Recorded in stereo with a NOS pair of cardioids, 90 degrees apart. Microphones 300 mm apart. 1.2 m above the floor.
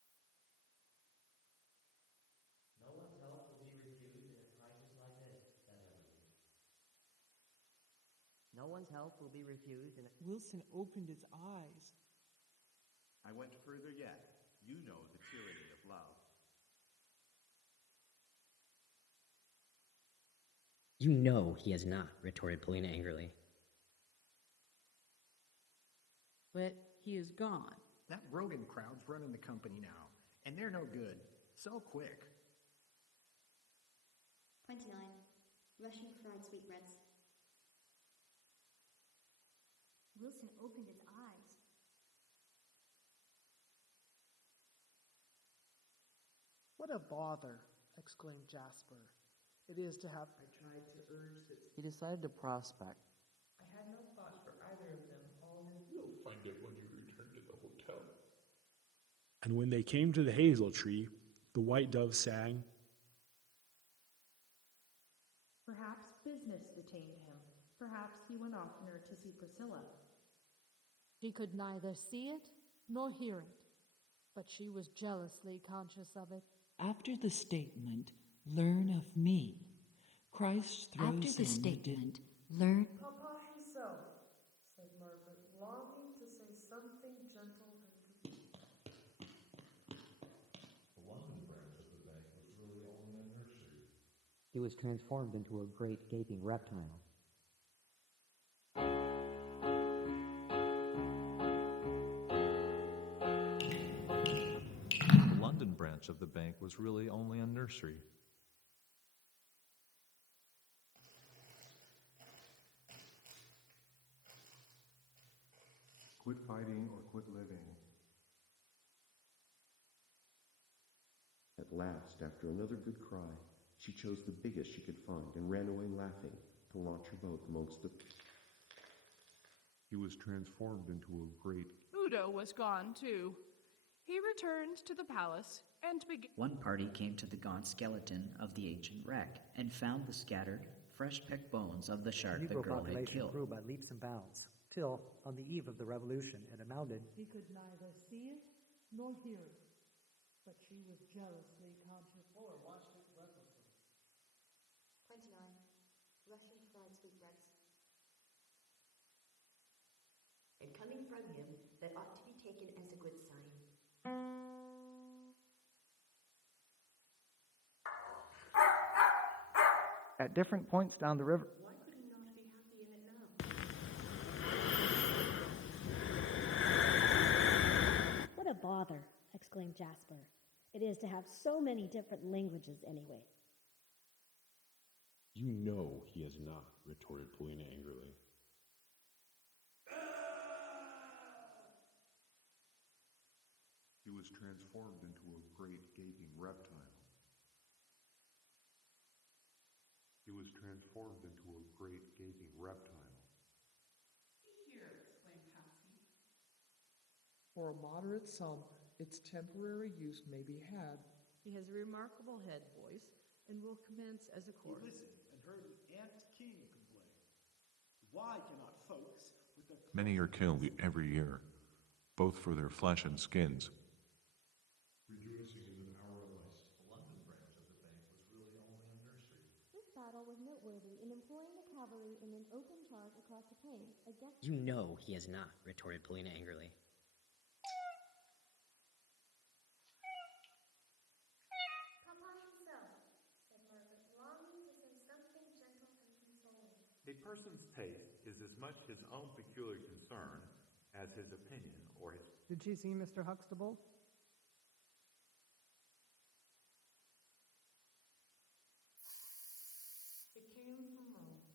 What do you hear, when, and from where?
2.8 s a man speaking: 40° left, 7 m
8.5 s a man speaking: 50° right, 1.0 m
10.2 s a woman speaking: 20° right, 0.9 m
13.2 s a man speaking: 50° left, 2.5 m
15.2 s a bird: 35° right, 8 m
21.0 s a man speaking: 35° left, 0.5 m
26.5 s a woman speaking: 35° left, 0.9 m
28.1 s a man speaking: 50° left, 1.5 m
34.6 s a woman speaking: 35° left, 3 m
40.1 s a woman speaking: 60° right, 2.5 m
46.8 s a woman speaking: 15° left, 0.9 m
50.4 s a woman speaking: 45° left, 3 m
51.8 s a man speaking: 10° right, 0.7 m
53.6 s a woman speaking: 40° left, 6.5 m
55.9 s a man speaking: 20° right, 4.5 m
59.4 s a man speaking: 45° right, 0.6 m
65.7 s a woman speaking: 55° left, 1.9 m
71.2 s a woman speaking: 15° right, 0.6 m
76.8 s a woman speaking: 20° left, 0.8 m
81.0 s a woman speaking: 70° left, 0.9 m
83.0 s a woman speaking: 10° right, 7.5 m
88.2 s running footsteps: 20° right, 4.5 m
91.0 s a man speaking: 20° right, 6.5 m
94.5 s a man speaking: 20° right, 0.7 m
98.8 s a piano: 20° left, 0.9 m
103.6 s dripping: 40° left, 5.5 m
105.3 s a man speaking: 65° left, 0.7 m
111.0 s crumpling: 25° right, 7 m
116.2 s a man speaking: 70° left, 1.8 m
121.6 s a man speaking: 40° left, 1.4 m
128.0 s frying: 40° right, 7 m
129.9 s a man speaking: 50° right, 0.7 m
131.9 s a woman speaking: 60° left, 0.7 m
136.4 s a man speaking: 45° right, 1.5 m
142.3 s a man speaking: 5° right, 1.1 m
147.2 s a woman speaking: 25° right, 1.7 m
152.3 s a man speaking: 15° right, 8 m
155.1 s a woman speaking: 10° left, 5 m
160.6 s a woman speaking: 60° right, 4.5 m
164.1 s a guitar: 5° left, 1.9 m
167.8 s a dog barking: 45° left, 2 m
170.2 s a man speaking: 5° right, 0.6 m
171.6 s a woman speaking: 40° right, 5 m
173.4 s breathing: 45° left, 0.7 m
178.4 s a woman speaking: 25° left, 0.5 m
185.3 s a man speaking: 20° left, 0.8 m
189.9 s a shout: 70° right, 6 m
194.1 s a man speaking: 60° left, 2 m
200.3 s a man speaking: 5° left, 2.5 m
204.4 s a woman speaking: 35° left, 9.5 m
207.6 s a woman speaking: 30° left, 1.5 m
211.4 s a woman speaking: 45° right, 1.1 m
214.7 s a man speaking: 55° left, 3 m
219.9 s a man speaking: 70° right, 0.7 m
225.1 s a man speaking: 35° left, 8.5 m
226.8 s a man speaking: 60° right, 7.5 m
229.7 s a woman speaking: 15° right, 1.8 m
234.4 s a man speaking: 40° left, 0.8 m
237.6 s a cat meowing: straight ahead, 1.5 m
242.0 s a woman speaking: 45° right, 6 m
247.0 s a man speaking: 5° left, 3.5 m
252.5 s a woman speaking: 70° right, 0.6 m
259.0 s a hiss: 10° right, 3.5 m
260.4 s a woman speaking: 65° left, 4 m